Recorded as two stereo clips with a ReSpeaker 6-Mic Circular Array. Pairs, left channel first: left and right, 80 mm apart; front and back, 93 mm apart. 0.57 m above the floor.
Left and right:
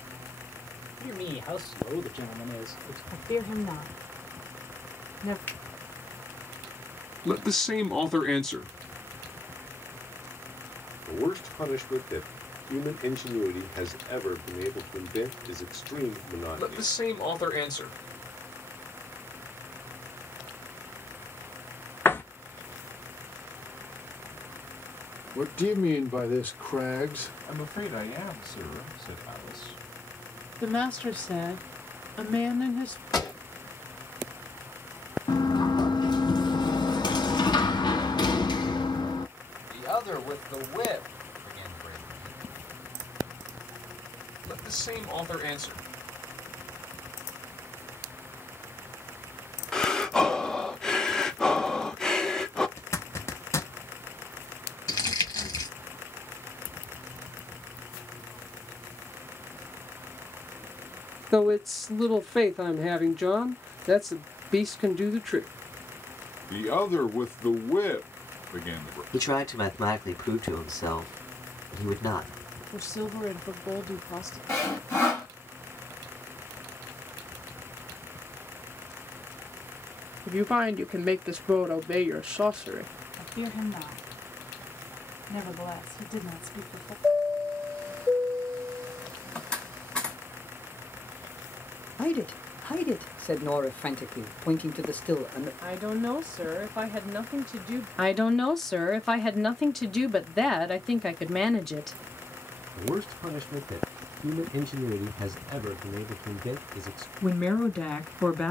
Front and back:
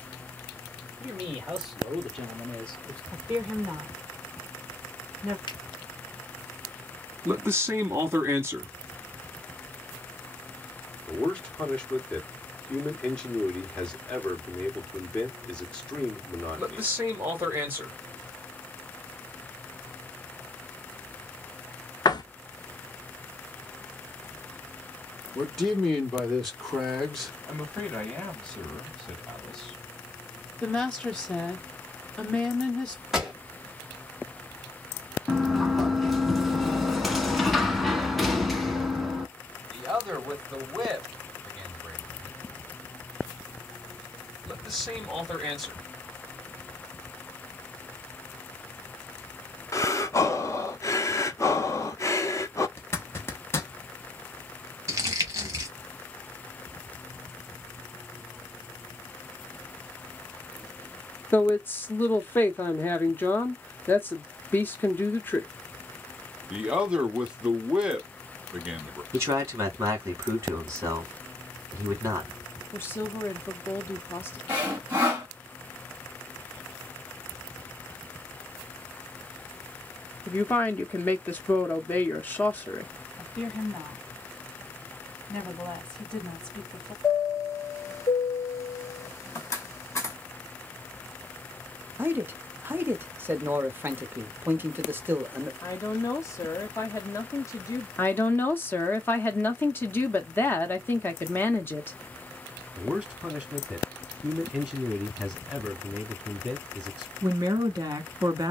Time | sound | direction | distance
1.0 | a man speaking | 100° left | 2.5 m
3.1 | a woman speaking | 105° left | 1.7 m
5.5 | a finger snap | 25° left | 1.1 m
7.2 | a man speaking | 165° left | 1.1 m
11.1 | a man speaking | 75° left | 1.9 m
16.6 | a man speaking | 115° left | 2 m
22.1 | a door slam | 30° left | 0.7 m
25.4 | a man speaking | 80° left | 1.3 m
27.5 | a man speaking | 80° left | 2 m
30.6 | a woman speaking | 55° left | 1.3 m
33.1 | a pop | 95° left | 1.9 m
35.3 | a sliding door | 90° left | 0.8 m
39.7 | a man speaking | 85° left | 2.5 m
44.5 | a man speaking | 90° left | 3 m
49.7 | breathing | 15° left | 0.5 m
52.8 | a zipper | 55° left | 0.8 m
54.9 | crumpling | 125° left | 1.7 m
61.3 | a woman speaking | 5° left | 0.7 m
66.5 | a man speaking | 110° left | 0.8 m
69.1 | a man speaking | 125° left | 2 m
72.7 | a woman speaking | 60° left | 1.2 m
74.5 | sawing | 125° left | 1.7 m
80.3 | a woman speaking | 30° right | 0.6 m
83.2 | a woman speaking | 80° left | 2.5 m
87.0 | a chime | 20° left | 1.3 m
92.0 | a man speaking | 140° left | 0.7 m
95.6 | a woman speaking | 30° right | 0.7 m
98.0 | a woman speaking | 15° left | 0.7 m
102.8 | a man speaking | 105° right | 0.9 m
107.2 | a woman speaking | 160° left | 1.1 m